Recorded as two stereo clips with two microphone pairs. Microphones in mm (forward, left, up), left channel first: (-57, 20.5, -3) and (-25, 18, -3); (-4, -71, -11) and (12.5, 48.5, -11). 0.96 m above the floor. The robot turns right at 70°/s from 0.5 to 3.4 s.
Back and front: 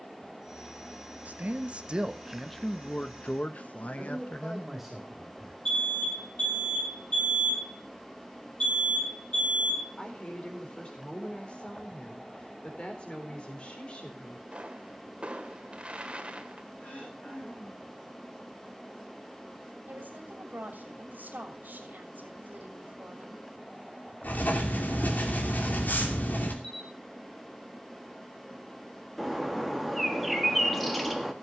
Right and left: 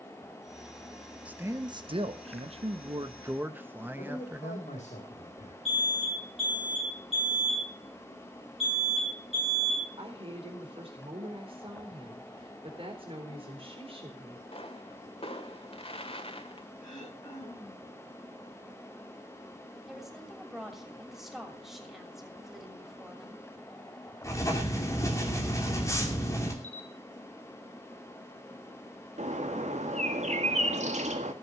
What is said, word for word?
Stand still, can't you? Roared George, flying I after him. myself about that. I hated him the first moment I saw him, but that's no reason she should be. There was nothing abroad here in the stars, she answered, flitting before him.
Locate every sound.
1.2 s a man speaking: 5° left, 1.0 m; by 4.7 s 155° left, 1.0 m
4.0 s a man speaking: 90° right, 3 m
5.7 s an alarm: 135° right, 9.5 m
10.0 s a woman speaking: 125° left, 4 m
14.5 s a pop: 60° right, 1.8 m
16.8 s throat clearing: 155° right, 7.5 m
19.9 s a woman speaking: 5° right, 3 m
24.2 s writing: 160° right, 2.5 m
26.6 s a camera shutter: 120° right, 1.8 m
29.2 s a bird: 85° left, 1.6 m